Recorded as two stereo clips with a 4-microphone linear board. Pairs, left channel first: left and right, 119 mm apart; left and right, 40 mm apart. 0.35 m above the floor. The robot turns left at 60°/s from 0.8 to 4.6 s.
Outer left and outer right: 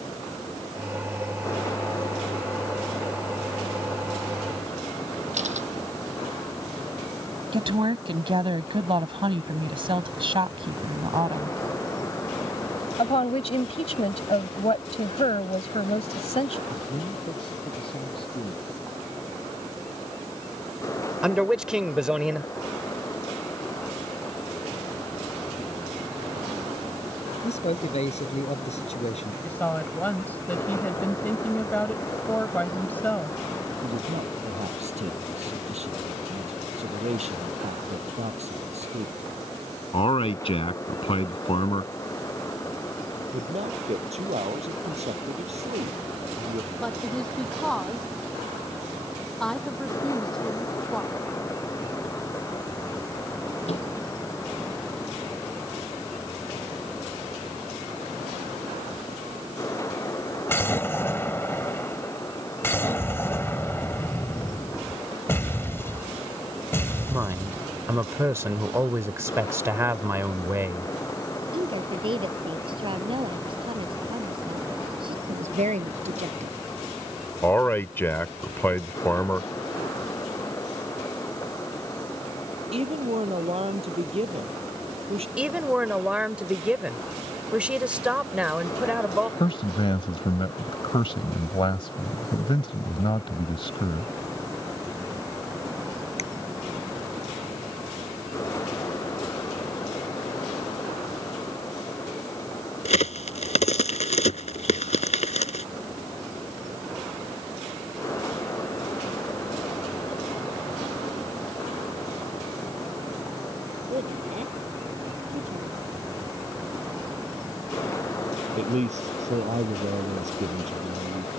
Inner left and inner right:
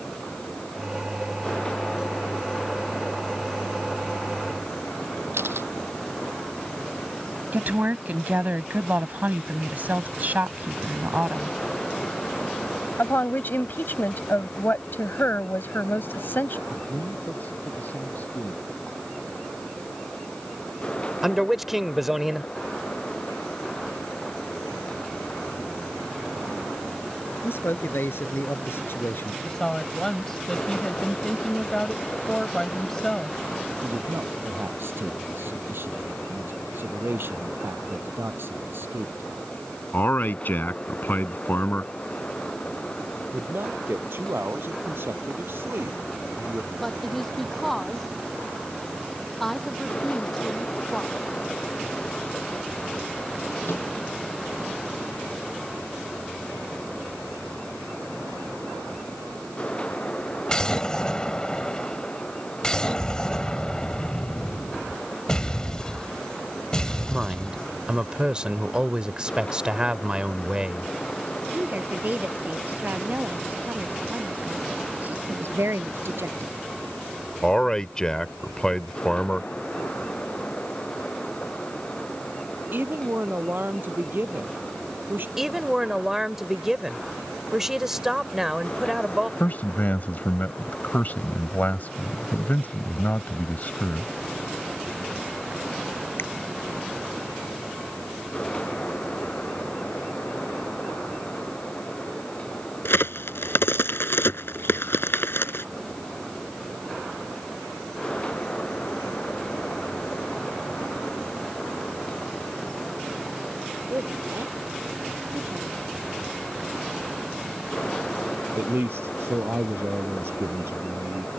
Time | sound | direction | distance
5.3 | a camera shutter | 80° right | ?
7.5 | a woman speaking | 45° right (ahead or behind) | ?
13.0 | a woman speaking | 60° left (ahead or behind) | ?
16.7 | a man speaking | 50° left (ahead or behind) | ?
21.2 | a man speaking | 5° right (ahead or behind) | ?
27.4 | a man speaking | 65° left (ahead or behind) | ?
29.4 | a woman speaking | 15° left (ahead or behind) | ?
33.8 | a man speaking | 65° right (ahead or behind) | ?
39.9 | a man speaking | 55° left (ahead or behind) | ?
43.2 | a man speaking | 65° right (ahead or behind) | ?
46.8 | a woman speaking | 5° left (ahead or behind) | ?
53.7 | a microwave | 60° left (ahead or behind) | ?
60.5 | an explosion | 20° left (ahead or behind) | ?
67.1 | a woman speaking | 20° right (ahead or behind) | ?
71.5 | a woman speaking | 45° right (ahead or behind) | ?
75.3 | a woman speaking | 75° right (ahead or behind) | ?
77.4 | a man speaking | 20° left (ahead or behind) | ?
82.7 | a woman speaking | 55° right (ahead or behind) | ?
85.4 | a woman speaking | 10° right (ahead or behind) | ?
89.4 | a man speaking | 45° left (ahead or behind) | ?
96.2 | a finger snap | 60° left (ahead or behind) | ?
102.8 | a crack | 70° left (ahead or behind) | ?
113.9 | a woman speaking | 80° right | ?
118.5 | a man speaking | 75° right (ahead or behind) | ?